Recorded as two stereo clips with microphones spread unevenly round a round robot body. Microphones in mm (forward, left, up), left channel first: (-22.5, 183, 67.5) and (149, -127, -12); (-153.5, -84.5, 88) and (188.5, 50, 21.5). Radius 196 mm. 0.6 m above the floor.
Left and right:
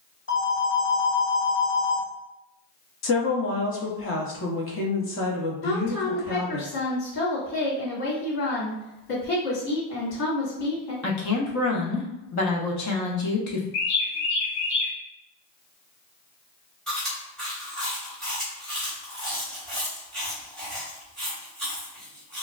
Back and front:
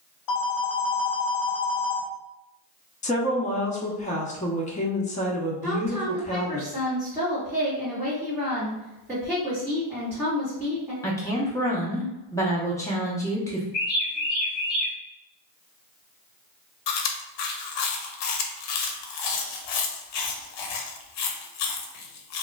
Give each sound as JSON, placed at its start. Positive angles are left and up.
{"t": 0.3, "sound": "a phone ringing", "azimuth_deg": 180, "distance_m": 0.7}
{"t": 3.0, "sound": "a woman speaking", "azimuth_deg": 135, "distance_m": 0.6}
{"t": 5.6, "sound": "a woman speaking", "azimuth_deg": 105, "distance_m": 1.8}
{"t": 11.0, "sound": "a woman speaking", "azimuth_deg": 110, "distance_m": 0.7}
{"t": 13.7, "sound": "a bird", "azimuth_deg": 125, "distance_m": 1.1}
{"t": 16.9, "sound": "chewing", "azimuth_deg": -145, "distance_m": 0.6}